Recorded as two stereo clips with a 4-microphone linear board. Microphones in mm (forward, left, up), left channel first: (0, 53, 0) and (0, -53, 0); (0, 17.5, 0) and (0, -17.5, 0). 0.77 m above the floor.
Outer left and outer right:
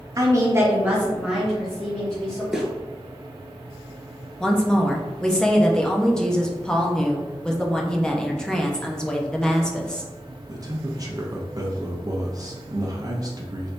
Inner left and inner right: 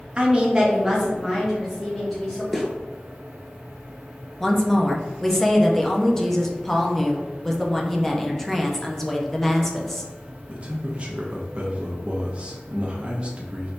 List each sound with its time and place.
0.2 s a woman speaking: 35° right (ahead or behind), 0.8 m; by 2.4 s 15° left (ahead or behind), 1.3 m
2.5 s footsteps: 5° right (ahead or behind), 0.8 m
4.4 s a woman speaking: 10° left (ahead or behind), 0.5 m
10.5 s a man speaking: 35° right (ahead or behind), 0.5 m